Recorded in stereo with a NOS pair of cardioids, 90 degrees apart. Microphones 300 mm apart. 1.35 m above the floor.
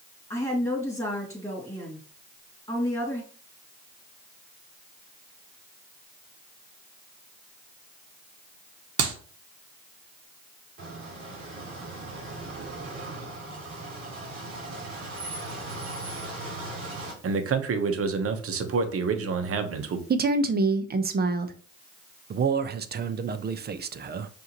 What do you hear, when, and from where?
0.3 s a woman speaking: 10° left, 2.5 m
9.0 s a clap: 50° right, 1.2 m
10.8 s a squeak: 45° right, 2 m
17.2 s a man speaking: 50° right, 1.0 m
20.1 s a woman speaking: 30° right, 0.8 m
22.3 s a man speaking: 35° right, 0.5 m